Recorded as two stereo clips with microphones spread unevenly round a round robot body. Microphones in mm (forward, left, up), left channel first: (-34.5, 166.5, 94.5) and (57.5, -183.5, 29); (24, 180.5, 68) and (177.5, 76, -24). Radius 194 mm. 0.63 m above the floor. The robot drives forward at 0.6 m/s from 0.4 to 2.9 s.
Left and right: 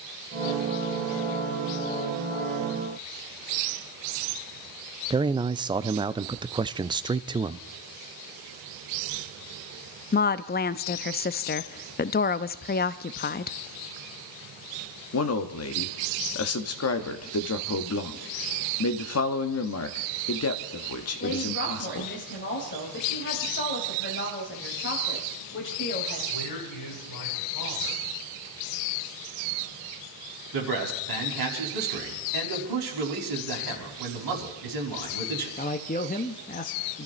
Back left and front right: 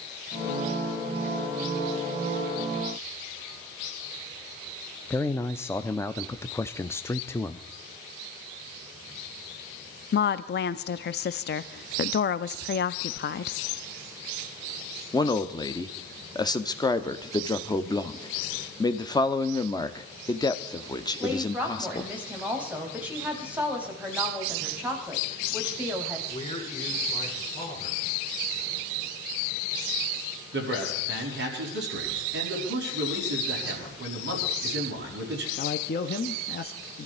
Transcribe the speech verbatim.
Daring eyes sought him out and put the question straight to him. Maud glanced at her sister, but Dora was preoccupied. One old lady, a subscriber to the Drapeau Blanc, made the following remark, the depth of which Lady it is impossible. Lady missed him also, but she had the solace of her novels and her chocolate, which Theo had... Where is my father? The breast fan catches the string, and the push releases the hammer when the muzzle is in line with the... Shall I kill him? Asked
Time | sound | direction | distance
5.1 | a man speaking | 80° right | 0.5 m
10.1 | a woman speaking | 160° left | 0.5 m
15.1 | a man speaking | 55° left | 1.5 m
21.2 | a woman speaking | 40° left | 4 m
26.3 | a man speaking | 80° left | 8 m
30.5 | a man speaking | 45° right | 5 m
35.6 | a man speaking | 160° left | 1.1 m